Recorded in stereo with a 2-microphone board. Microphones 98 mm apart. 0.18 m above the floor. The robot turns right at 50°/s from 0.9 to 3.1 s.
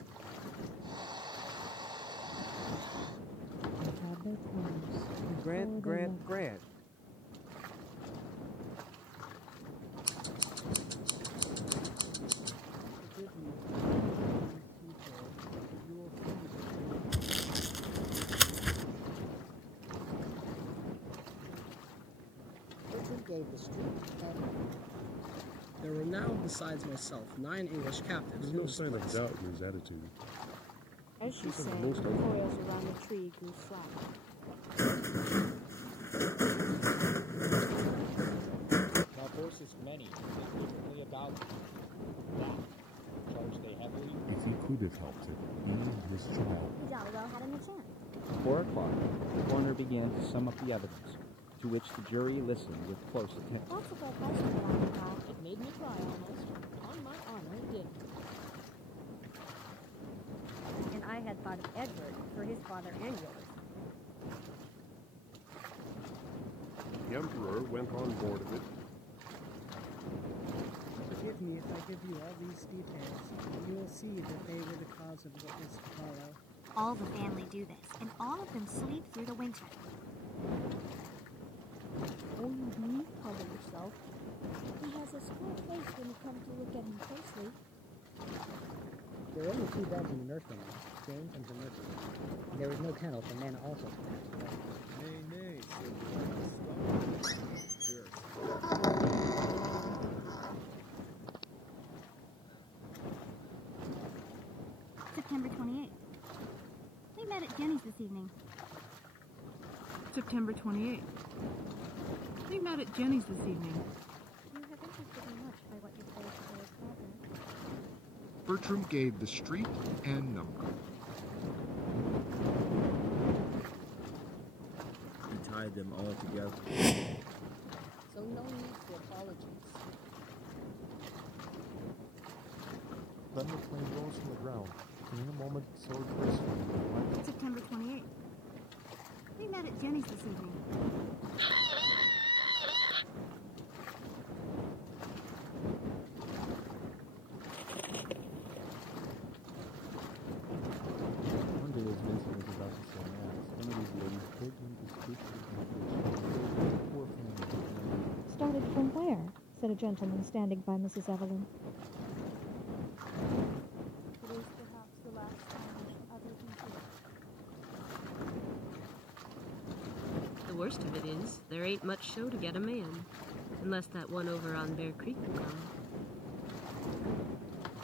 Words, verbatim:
Grant, Grant, Grant. Richard gave the street and there were now, besides myself, nine English captives. There's no sign of doubt in his attitude. As she sang, the coils around the tree grew flat. Now horses many, they frequently about that. Charged they heavily. If he could have helped it, he and his child. Jolly well had him a chance. At four o'clock, the coroner began to sum up the evidence, to which the jury listened with close attention. That's a fair question, Grandpa. It made me cry almost. On my honor, it did. And I had thought of Edward for his father and yours. The Emperor went on board of it. Forgive me if I give you all these details. You will see that they were the cause of what was to follow. All the family do this, and all of them sleep through the winter. Oh, you do? Cover yourself. He has a square face when you come to look at him closely. There were only two beds in the nursery, James and the nursery. There was no kennel for men also to pass away. Nay, nay, said the September twenty-eighth. We met at Jenny's this evening. September twenty-eighth. We met at Jenny's this evening. You have interested me much by what you say to his father. Bertram gave the street and number. He tied them all together. So no need for apologies. Then the plane rose from the ground. In a moment, so gracefully. September twenty-eighth. We met at Jenny's this evening. One day, as Vincent was about to say mass, one of these ladies begged him to speak to the poor family. Started from where? Said a gentleman standing by Missus Evelyn. The worst of it is, there ain't much show to get a man, unless that one over on Bear Creek will come.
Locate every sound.
3.8 s a woman speaking: 55° left (ahead or behind)
5.4 s a man speaking: 20° left (ahead or behind)
10.1 s scissors: 55° right (ahead or behind)
13.0 s a man speaking: 20° right (ahead or behind)
17.1 s sawing: centre (ahead or behind)
22.9 s a man speaking: 80° right
25.8 s a man speaking: centre (ahead or behind)
28.4 s a man speaking: 60° left (ahead or behind)
31.2 s a woman speaking: 85° left
34.8 s a rattle: 30° left (ahead or behind)
39.1 s a man speaking: 60° left (ahead or behind)
44.3 s a man speaking: 45° right (ahead or behind)
46.8 s a woman speaking: 40° right (ahead or behind)
48.3 s a man speaking: 65° left (ahead or behind)
53.7 s a woman speaking: 55° left (ahead or behind)
55.3 s a woman speaking: 55° left (ahead or behind)
60.9 s a woman speaking: 10° left (ahead or behind)
67.0 s a man speaking: 20° left (ahead or behind)
71.1 s a man speaking: 30° left (ahead or behind)
76.8 s a woman speaking: 5° right (ahead or behind)
82.4 s a woman speaking: 5° left (ahead or behind)
84.8 s a woman speaking: 75° right (ahead or behind)
89.3 s a man speaking: 10° right (ahead or behind)
94.9 s a man speaking: 25° left (ahead or behind)
97.2 s a squeak: 40° left (ahead or behind)
101.3 s breathing: 50° left (ahead or behind)
105.1 s a woman speaking: 20° right (ahead or behind)
110.1 s a woman speaking: 15° right (ahead or behind)
114.5 s a woman speaking: 10° right (ahead or behind)
118.5 s a man speaking: 10° right (ahead or behind)
125.3 s a man speaking: 25° left (ahead or behind)
126.7 s a whoosh: 5° right (ahead or behind)
128.1 s a woman speaking: 45° left (ahead or behind)
133.3 s a man speaking: 45° right (ahead or behind)
137.2 s a woman speaking: 25° left (ahead or behind)
141.4 s a scream: 60° right (ahead or behind)
147.5 s cutlery clinking: 20° left (ahead or behind)
151.6 s a man speaking: 45° left (ahead or behind)
158.3 s a woman speaking: 10° right (ahead or behind)
164.2 s a woman speaking: 55° left (ahead or behind)
170.5 s a woman speaking: 10° left (ahead or behind)